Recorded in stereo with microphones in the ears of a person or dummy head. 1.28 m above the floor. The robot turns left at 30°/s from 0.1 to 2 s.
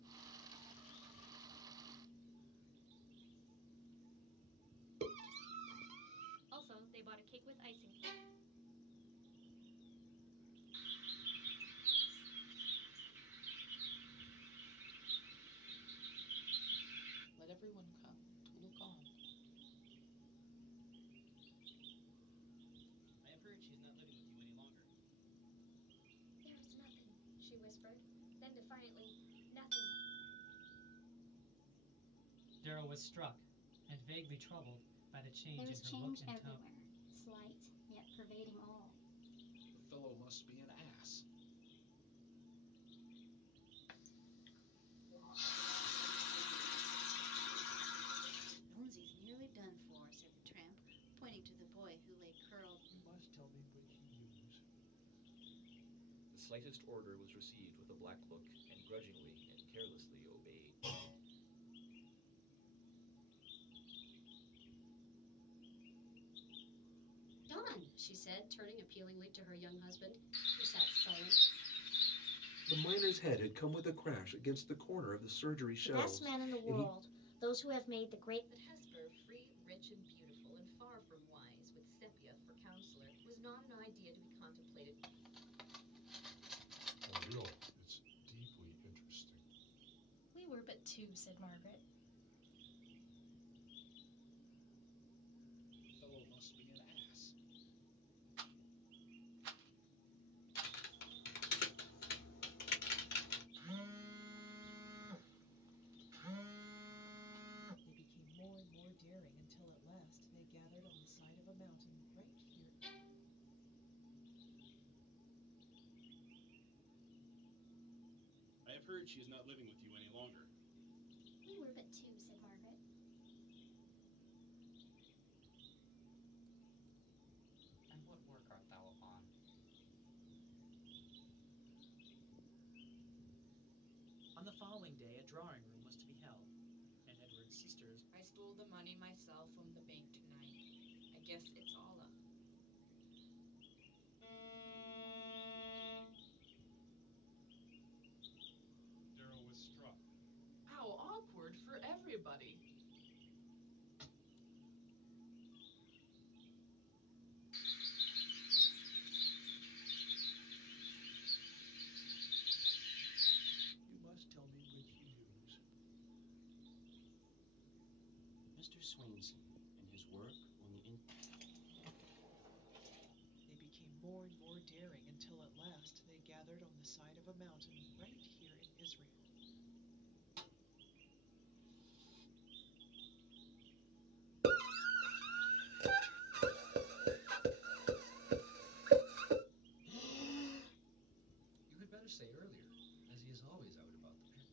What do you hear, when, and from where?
5.0 s a scream: 35° right (ahead or behind), 1.3 m
6.5 s a woman speaking: 30° right (ahead or behind), 0.5 m
8.0 s a violin: 55° right (ahead or behind), 0.8 m
10.7 s a bird: 15° right (ahead or behind), 0.6 m
17.4 s a woman speaking: 25° left (ahead or behind), 0.9 m
23.2 s a man speaking: 45° right (ahead or behind), 1.5 m
26.4 s a woman speaking: 15° left (ahead or behind), 1.2 m
29.7 s a bell: 35° right (ahead or behind), 1.3 m
32.6 s a man speaking: 60° right (ahead or behind), 1.2 m
35.6 s a woman speaking: 35° left (ahead or behind), 0.5 m
39.7 s a man speaking: 75° left (ahead or behind), 0.6 m
43.9 s a running tap: 55° left (ahead or behind), 0.6 m
48.7 s a woman speaking: 45° right (ahead or behind), 0.9 m
52.9 s a man speaking: 40° left (ahead or behind), 0.9 m
56.3 s a man speaking: 40° right (ahead or behind), 0.8 m
60.8 s a clunk: 35° left (ahead or behind), 1.1 m
67.5 s a woman speaking: 45° left (ahead or behind), 1.3 m
70.3 s a bird: 30° left (ahead or behind), 1.5 m
72.7 s a man speaking: 50° left (ahead or behind), 0.8 m
75.8 s a woman speaking: 25° left (ahead or behind), 0.7 m
78.5 s a woman speaking: 45° right (ahead or behind), 1.4 m
85.0 s cutlery clinking: centre (ahead or behind), 0.7 m
87.1 s a man speaking: 40° right (ahead or behind), 1.3 m
90.3 s a woman speaking: 35° left (ahead or behind), 0.8 m
95.8 s a man speaking: 40° left (ahead or behind), 0.9 m
98.4 s a rattle: 50° right (ahead or behind), 0.6 m
100.5 s typing on a keyboard: 50° left (ahead or behind), 0.8 m
103.6 s a phone buzzing: 15° right (ahead or behind), 0.5 m
107.8 s a woman speaking: 50° left (ahead or behind), 1.1 m
112.8 s a violin: 5° left (ahead or behind), 1.1 m
118.7 s a man speaking: 30° right (ahead or behind), 0.9 m
121.5 s a woman speaking: 30° left (ahead or behind), 0.9 m
127.9 s a man speaking: 20° left (ahead or behind), 1.2 m
134.4 s a man speaking: 10° right (ahead or behind), 0.6 m
138.1 s a woman speaking: 50° right (ahead or behind), 1.2 m
144.2 s a violin: 30° left (ahead or behind), 0.8 m
149.2 s a man speaking: 20° left (ahead or behind), 1.2 m
150.7 s a woman speaking: 65° right (ahead or behind), 1.1 m
154.0 s a thud: 10° right (ahead or behind), 1.3 m
157.5 s a bird: 55° left (ahead or behind), 1.0 m
163.9 s a man speaking: 60° right (ahead or behind), 0.8 m
168.6 s a man speaking: 30° left (ahead or behind), 1.3 m
171.1 s footsteps: 10° left (ahead or behind), 1.6 m; by 173.1 s 35° right (ahead or behind), 1.7 m
173.5 s a woman speaking: 5° right (ahead or behind), 0.7 m
180.4 s a thud: 20° right (ahead or behind), 0.6 m
184.4 s a scream: 45° right (ahead or behind), 0.5 m
189.8 s breathing: 30° left (ahead or behind), 1.0 m
191.7 s a man speaking: 45° right (ahead or behind), 1.4 m